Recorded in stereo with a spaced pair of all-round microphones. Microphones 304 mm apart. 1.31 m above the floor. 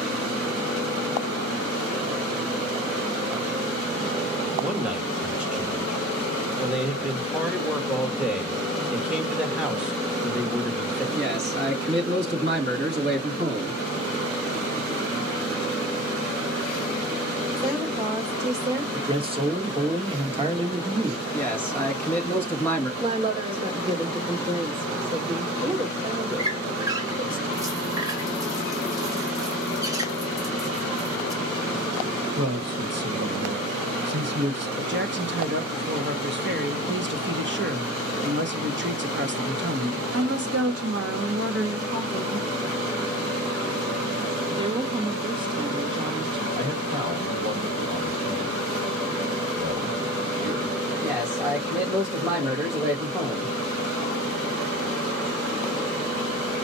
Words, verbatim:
One night, asked George, when they had been hard at work all day, they came to the house where they were to be fixed. Yes, I commit most of my murders away from home. Santa Claus, dear sir? Yes, solely, wholly, and entirely with you. Yes, I commit most of my murders. My mother is not given to complaints, so be really candid. Well, let's see. Since he was Jackson tied up before Harper's Ferry, he's defeated Sherman, unless he retreats across the Potomac. I must go tomorrow and murder your coffee. There will come a first time, John. I have found one that belongs to me. Yes, I commit most of my murders away from home.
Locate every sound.
4.6 s a man speaking: 5° right (ahead or behind), 1.5 m
11.2 s a man speaking: 35° right (ahead or behind), 2.5 m
17.6 s a woman speaking: 10° right (ahead or behind), 3.5 m
18.9 s a man speaking: 20° right (ahead or behind), 1.6 m
21.3 s a man speaking: 5° left (ahead or behind), 2.0 m
23.0 s a woman speaking: 15° right (ahead or behind), 1.7 m
26.4 s a squeak: 10° right (ahead or behind), 1.3 m
32.4 s a man speaking: 60° right (ahead or behind), 1.2 m
34.8 s a woman speaking: 40° right (ahead or behind), 1.1 m
40.1 s a woman speaking: 55° right (ahead or behind), 1.3 m
44.5 s a woman speaking: 15° right (ahead or behind), 1.0 m
46.5 s a man speaking: 25° right (ahead or behind), 2.5 m
51.0 s a man speaking: 5° right (ahead or behind), 1.9 m